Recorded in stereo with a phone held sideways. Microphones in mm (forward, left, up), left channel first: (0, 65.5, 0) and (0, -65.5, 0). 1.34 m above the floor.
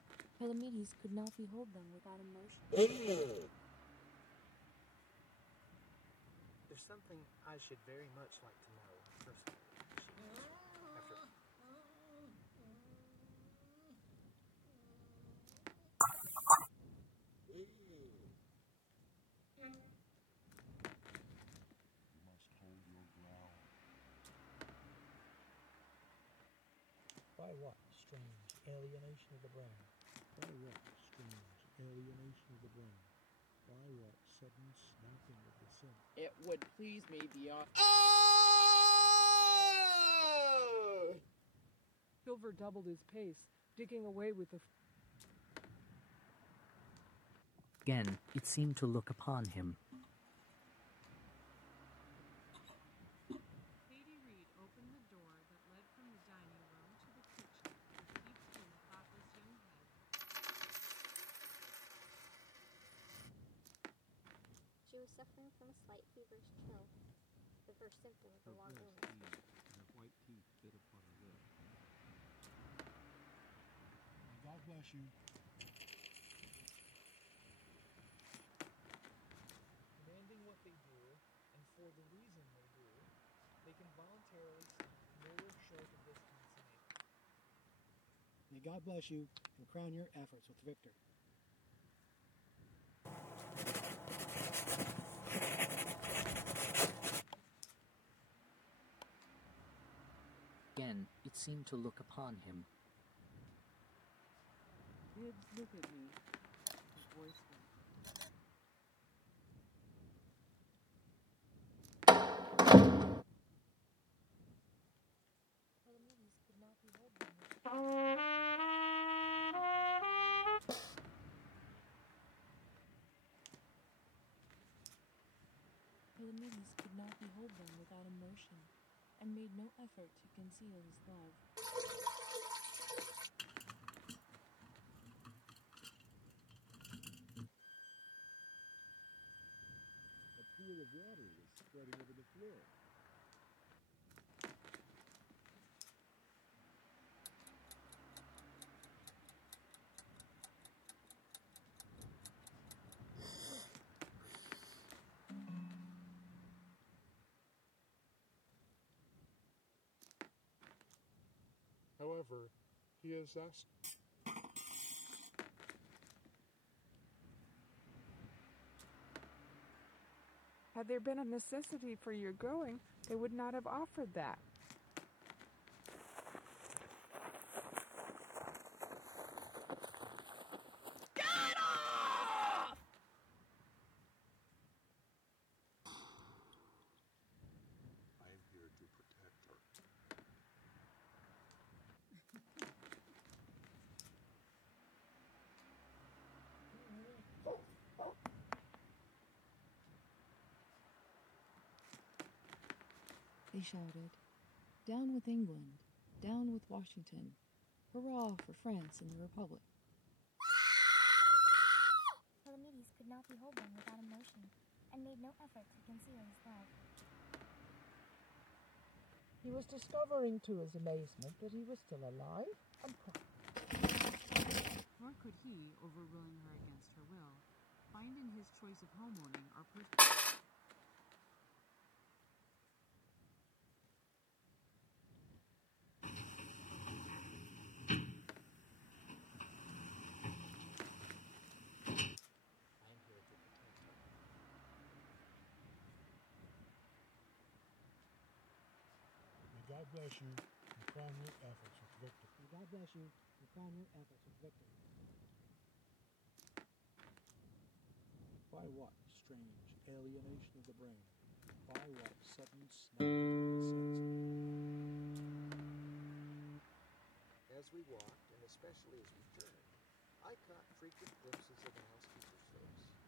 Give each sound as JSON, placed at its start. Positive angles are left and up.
{"t": 0.4, "sound": "a woman speaking", "side_deg": -45}
{"t": 2.7, "sound": "a blender", "side_deg": 50}
{"t": 6.7, "sound": "a man speaking", "side_deg": 15}
{"t": 10.2, "sound": "crying", "side_deg": -40}
{"t": 16.0, "sound": "knocking", "side_deg": -15}
{"t": 17.5, "sound": "a blender", "side_deg": -50}
{"t": 19.6, "sound": "a trumpet", "side_deg": -50}
{"t": 22.1, "sound": "a man speaking", "side_deg": 70}
{"t": 27.4, "sound": "a man speaking", "side_deg": -55}
{"t": 30.4, "sound": "a man speaking", "side_deg": -65}
{"t": 36.2, "sound": "a woman speaking", "side_deg": 75}
{"t": 37.8, "sound": "a scream", "side_deg": -80}
{"t": 42.3, "sound": "a woman speaking", "side_deg": -10}
{"t": 44.8, "sound": "a splash", "side_deg": -55}
{"t": 47.9, "sound": "a man speaking", "side_deg": 20}
{"t": 49.9, "sound": "a toilet flushing", "side_deg": -50}
{"t": 53.9, "sound": "a woman speaking", "side_deg": -5}
{"t": 60.1, "sound": "a dropped coin", "side_deg": -25}
{"t": 64.9, "sound": "a woman speaking", "side_deg": -35}
{"t": 68.5, "sound": "a man speaking", "side_deg": -10}
{"t": 74.3, "sound": "a man speaking", "side_deg": -5}
{"t": 75.6, "sound": "a dropped coin", "side_deg": 50}
{"t": 80.0, "sound": "a man speaking", "side_deg": 80}
{"t": 86.9, "sound": "a pop", "side_deg": -35}
{"t": 88.5, "sound": "a man speaking", "side_deg": 70}
{"t": 93.0, "sound": "writing", "side_deg": 20}
{"t": 97.3, "sound": "chopping", "side_deg": 45}
{"t": 100.8, "sound": "a man speaking", "side_deg": -35}
{"t": 105.1, "sound": "a woman speaking", "side_deg": 25}
{"t": 106.7, "sound": "a camera shutter", "side_deg": -30}
{"t": 112.1, "sound": "a door slam", "side_deg": -35}
{"t": 115.8, "sound": "a woman speaking", "side_deg": -35}
{"t": 117.7, "sound": "a trumpet", "side_deg": 50}
{"t": 120.7, "sound": "a snare drum", "side_deg": 30}
{"t": 126.2, "sound": "a woman speaking", "side_deg": 70}
{"t": 131.6, "sound": "dripping", "side_deg": -30}
{"t": 133.4, "sound": "a rattle", "side_deg": 5}
{"t": 137.6, "sound": "a violin", "side_deg": -80}
{"t": 140.4, "sound": "a man speaking", "side_deg": -85}
{"t": 147.2, "sound": "ticking", "side_deg": 30}
{"t": 153.2, "sound": "breathing", "side_deg": -30}
{"t": 155.3, "sound": "a ringtone", "side_deg": 55}
{"t": 162.0, "sound": "a man speaking", "side_deg": 65}
{"t": 163.8, "sound": "a clunk", "side_deg": -65}
{"t": 170.8, "sound": "a woman speaking", "side_deg": 15}
{"t": 175.9, "sound": "running footsteps", "side_deg": 0}
{"t": 181.2, "sound": "a shout", "side_deg": -10}
{"t": 185.8, "sound": "a gunshot", "side_deg": -35}
{"t": 188.2, "sound": "a man speaking", "side_deg": 30}
{"t": 192.1, "sound": "a giggle", "side_deg": -25}
{"t": 196.7, "sound": "a dog barking", "side_deg": 60}
{"t": 198.2, "sound": "a crack", "side_deg": 10}
{"t": 203.5, "sound": "a woman speaking", "side_deg": 70}
{"t": 210.4, "sound": "a scream", "side_deg": -35}
{"t": 212.4, "sound": "a woman speaking", "side_deg": 15}
{"t": 219.4, "sound": "a woman speaking", "side_deg": -45}
{"t": 223.6, "sound": "crumpling", "side_deg": 80}
{"t": 225.0, "sound": "a woman speaking", "side_deg": 25}
{"t": 230.0, "sound": "dishes clattering", "side_deg": 10}
{"t": 236.0, "sound": "a sliding door", "side_deg": 80}
{"t": 242.8, "sound": "a man speaking", "side_deg": 35}
{"t": 249.5, "sound": "a man speaking", "side_deg": -70}
{"t": 252.4, "sound": "a man speaking", "side_deg": -55}
{"t": 258.5, "sound": "a man speaking", "side_deg": -45}
{"t": 263.0, "sound": "a guitar", "side_deg": 45}
{"t": 267.5, "sound": "a man speaking", "side_deg": 30}